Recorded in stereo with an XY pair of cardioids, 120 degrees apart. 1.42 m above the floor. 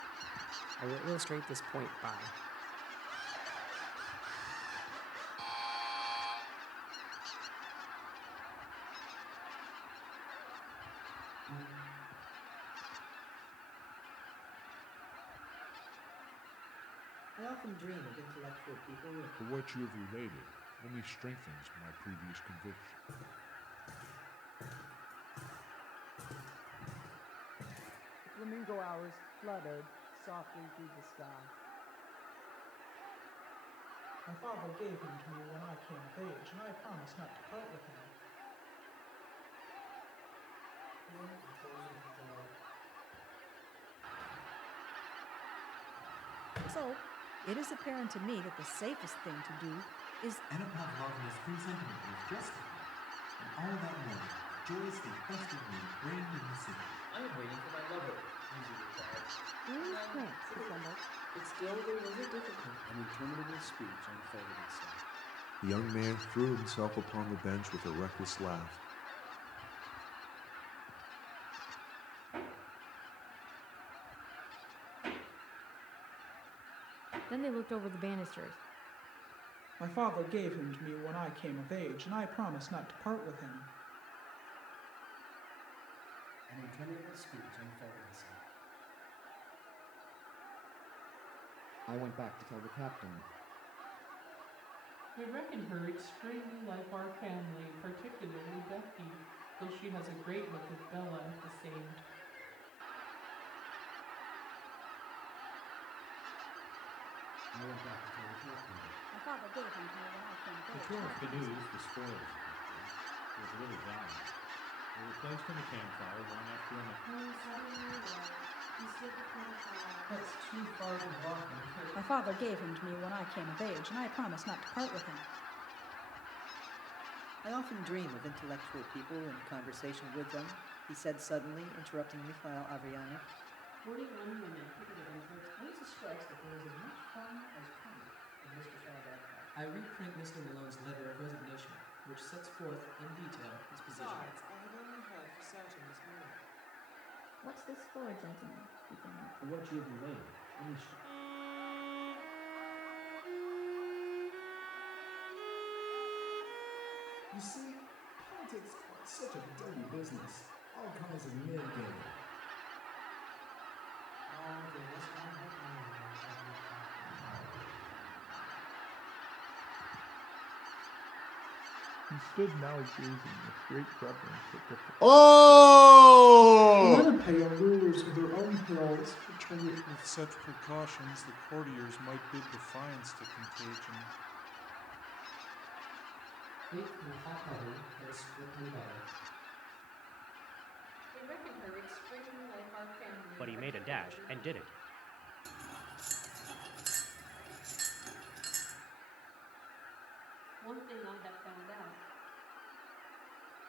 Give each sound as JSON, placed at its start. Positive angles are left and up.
{"t": 0.8, "sound": "a man speaking", "azimuth_deg": -45, "distance_m": 0.5}
{"t": 3.0, "sound": "laughter", "azimuth_deg": -25, "distance_m": 3.5}
{"t": 5.4, "sound": "a buzzer", "azimuth_deg": -40, "distance_m": 8.5}
{"t": 11.5, "sound": "a piano", "azimuth_deg": -45, "distance_m": 7.5}
{"t": 17.4, "sound": "a man speaking", "azimuth_deg": -25, "distance_m": 2.0}
{"t": 19.4, "sound": "a man speaking", "azimuth_deg": 0, "distance_m": 0.7}
{"t": 23.1, "sound": "footsteps", "azimuth_deg": 55, "distance_m": 5.0}
{"t": 28.3, "sound": "a woman speaking", "azimuth_deg": 40, "distance_m": 0.6}
{"t": 34.3, "sound": "a woman speaking", "azimuth_deg": 0, "distance_m": 4.5}
{"t": 41.1, "sound": "a drawer", "azimuth_deg": 20, "distance_m": 5.5}
{"t": 46.7, "sound": "a woman speaking", "azimuth_deg": -35, "distance_m": 0.6}
{"t": 50.5, "sound": "a man speaking", "azimuth_deg": 40, "distance_m": 4.5}
{"t": 57.1, "sound": "a man speaking", "azimuth_deg": 50, "distance_m": 3.0}
{"t": 59.7, "sound": "a woman speaking", "azimuth_deg": -30, "distance_m": 0.6}
{"t": 61.4, "sound": "a woman speaking", "azimuth_deg": 20, "distance_m": 3.0}
{"t": 62.9, "sound": "a man speaking", "azimuth_deg": 25, "distance_m": 1.3}
{"t": 65.6, "sound": "a man speaking", "azimuth_deg": 55, "distance_m": 0.7}
{"t": 72.3, "sound": "hammering", "azimuth_deg": -45, "distance_m": 6.5}
{"t": 77.3, "sound": "a woman speaking", "azimuth_deg": -15, "distance_m": 0.6}
{"t": 79.8, "sound": "a woman speaking", "azimuth_deg": -45, "distance_m": 1.6}
{"t": 86.5, "sound": "a man speaking", "azimuth_deg": -55, "distance_m": 3.5}
{"t": 91.9, "sound": "a man speaking", "azimuth_deg": -50, "distance_m": 0.7}
{"t": 95.2, "sound": "a woman speaking", "azimuth_deg": -40, "distance_m": 7.0}
{"t": 102.1, "sound": "a cat meowing", "azimuth_deg": 20, "distance_m": 3.5}
{"t": 107.5, "sound": "a man speaking", "azimuth_deg": -25, "distance_m": 9.0}
{"t": 109.1, "sound": "a woman speaking", "azimuth_deg": -55, "distance_m": 1.3}
{"t": 110.7, "sound": "a man speaking", "azimuth_deg": 55, "distance_m": 1.2}
{"t": 117.0, "sound": "a woman speaking", "azimuth_deg": -70, "distance_m": 9.0}
{"t": 120.1, "sound": "a woman speaking", "azimuth_deg": -15, "distance_m": 7.0}
{"t": 122.0, "sound": "a woman speaking", "azimuth_deg": 20, "distance_m": 1.5}
{"t": 127.4, "sound": "a man speaking", "azimuth_deg": -20, "distance_m": 1.1}
{"t": 133.8, "sound": "a woman speaking", "azimuth_deg": -35, "distance_m": 8.0}
{"t": 135.6, "sound": "a man speaking", "azimuth_deg": -20, "distance_m": 7.0}
{"t": 139.6, "sound": "a man speaking", "azimuth_deg": -5, "distance_m": 5.5}
{"t": 143.9, "sound": "a woman speaking", "azimuth_deg": 40, "distance_m": 2.5}
{"t": 147.4, "sound": "a woman speaking", "azimuth_deg": 55, "distance_m": 1.6}
{"t": 149.4, "sound": "a man speaking", "azimuth_deg": -45, "distance_m": 1.8}
{"t": 151.0, "sound": "a violin", "azimuth_deg": -50, "distance_m": 1.5}
{"t": 157.3, "sound": "a man speaking", "azimuth_deg": 65, "distance_m": 5.5}
{"t": 164.3, "sound": "a man speaking", "azimuth_deg": -25, "distance_m": 7.5}
{"t": 167.0, "sound": "a whoosh", "azimuth_deg": -65, "distance_m": 7.5}
{"t": 172.1, "sound": "a man speaking", "azimuth_deg": -15, "distance_m": 0.7}
{"t": 175.0, "sound": "a shout", "azimuth_deg": 10, "distance_m": 0.7}
{"t": 176.8, "sound": "a woman speaking", "azimuth_deg": 40, "distance_m": 3.0}
{"t": 179.9, "sound": "a man speaking", "azimuth_deg": 30, "distance_m": 1.0}
{"t": 186.7, "sound": "a man speaking", "azimuth_deg": -50, "distance_m": 5.0}
{"t": 191.1, "sound": "a woman speaking", "azimuth_deg": -35, "distance_m": 9.5}
{"t": 193.4, "sound": "a man speaking", "azimuth_deg": -40, "distance_m": 0.7}
{"t": 195.4, "sound": "cutlery clinking", "azimuth_deg": -45, "distance_m": 2.5}
{"t": 200.6, "sound": "a woman speaking", "azimuth_deg": -20, "distance_m": 7.0}